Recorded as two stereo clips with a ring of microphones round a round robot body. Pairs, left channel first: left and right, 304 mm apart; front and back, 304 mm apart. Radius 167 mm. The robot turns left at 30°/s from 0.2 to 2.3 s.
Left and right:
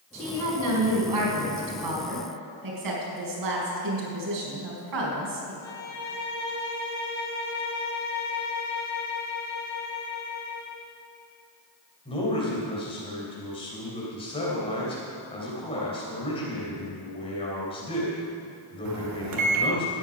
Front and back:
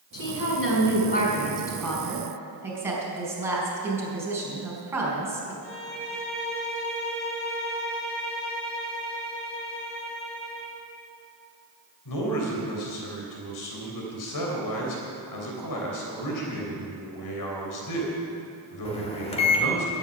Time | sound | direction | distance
0.1 | a woman speaking | 35° right | 4.5 m
5.6 | a violin | 60° left | 4 m
12.1 | a man speaking | 15° left | 3 m
18.9 | a microwave | 70° right | 1.6 m